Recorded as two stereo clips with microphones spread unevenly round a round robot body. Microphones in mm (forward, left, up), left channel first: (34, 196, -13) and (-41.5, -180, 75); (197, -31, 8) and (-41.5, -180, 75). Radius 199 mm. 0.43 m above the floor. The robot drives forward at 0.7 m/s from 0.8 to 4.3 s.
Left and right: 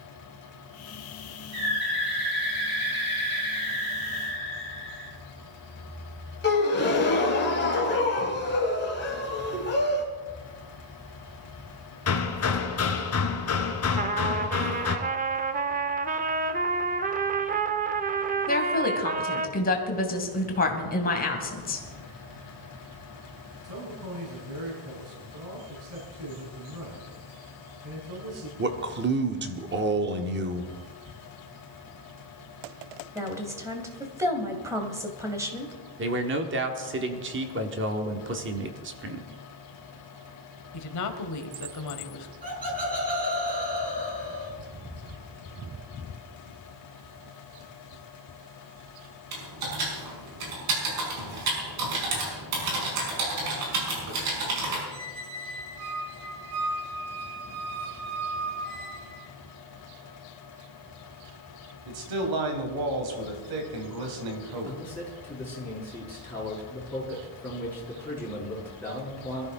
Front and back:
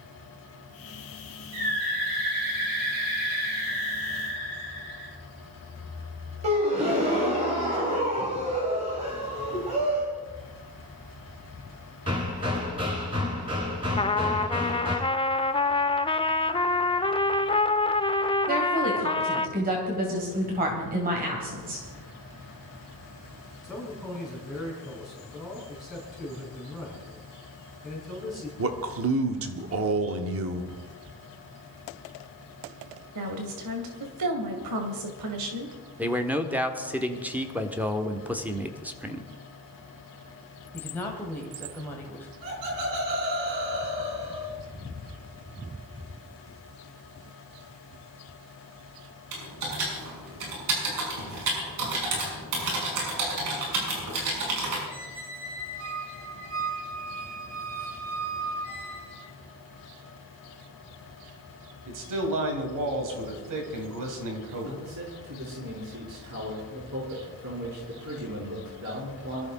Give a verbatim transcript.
Competent to conduct the business of the department in my absence. Some of the ponies are very close, but all except two have been right. And until this is... What clue to all in you? Now it is time to fulfill my promise of punishment. They were no doubt sitting cheek by jowl when Pussy made the spring. He did not believe that the money was... It still lined the walls with a thick and glistening coat. Opposite to the singing seats towered the pulpit from which the clergyman looked down upon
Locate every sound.
1.5 s a bird: 165° right, 7 m
6.4 s a gasp: 135° left, 2.5 m
12.1 s hammering: 135° left, 1.6 m
14.0 s a trumpet: 25° right, 0.9 m
18.5 s a woman speaking: 140° left, 2.5 m
23.6 s a man speaking: 55° right, 5 m
28.6 s a man speaking: 165° right, 1.4 m
33.1 s a woman speaking: 170° left, 2.5 m
36.0 s a man speaking: 45° right, 1.6 m
40.7 s a woman speaking: 110° left, 1.8 m
42.4 s laughter: 175° right, 7 m
49.3 s typing on a keyboard: 140° right, 6.5 m
54.9 s a squeak: 105° right, 3 m
61.9 s a man speaking: 135° right, 3.5 m
64.7 s a man speaking: 160° left, 6.5 m